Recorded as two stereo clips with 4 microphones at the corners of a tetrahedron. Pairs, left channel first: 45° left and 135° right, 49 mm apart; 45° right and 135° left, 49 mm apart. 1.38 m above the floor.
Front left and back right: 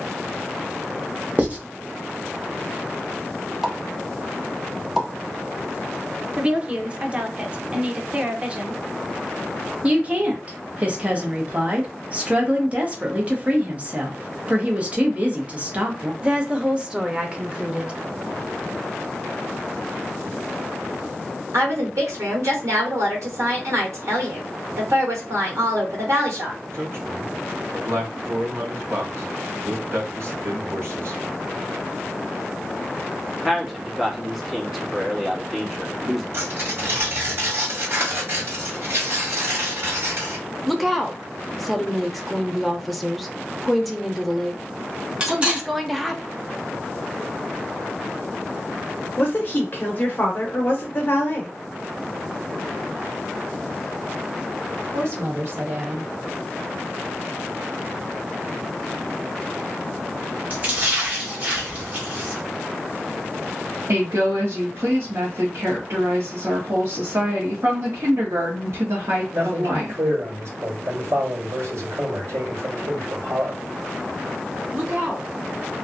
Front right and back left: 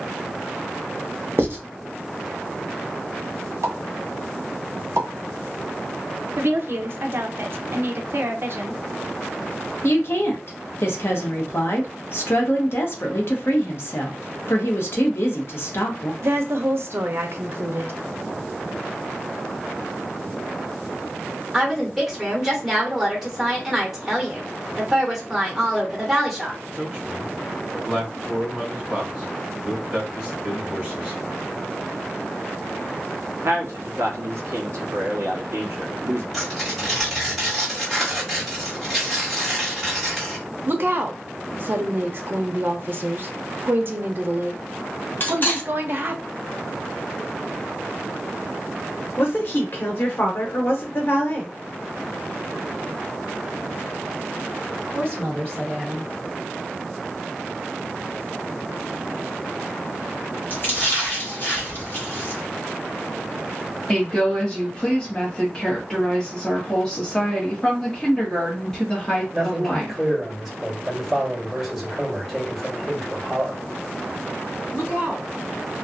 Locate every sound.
1.4 s writing: 165° left, 0.9 m
3.6 s a pop: 150° left, 1.1 m
6.4 s a woman speaking: 165° left, 0.6 m
9.8 s a woman speaking: 75° right, 0.9 m
16.2 s a woman speaking: 155° left, 0.7 m
21.5 s a woman speaking: 140° right, 1.5 m
26.6 s a man speaking: 145° right, 1.7 m
33.4 s a man speaking: 145° left, 1.1 m
36.3 s tearing paper: 130° right, 1.8 m
40.7 s a woman speaking: 135° left, 0.5 m
45.2 s cutlery clinking: 75° right, 0.8 m
49.2 s a woman speaking: 5° right, 0.7 m
54.7 s a woman speaking: 115° right, 1.2 m
60.5 s a splash: 85° right, 1.4 m
63.9 s a woman speaking: 120° right, 0.9 m
69.3 s a man speaking: 140° right, 1.6 m
74.7 s a woman speaking: 80° right, 1.1 m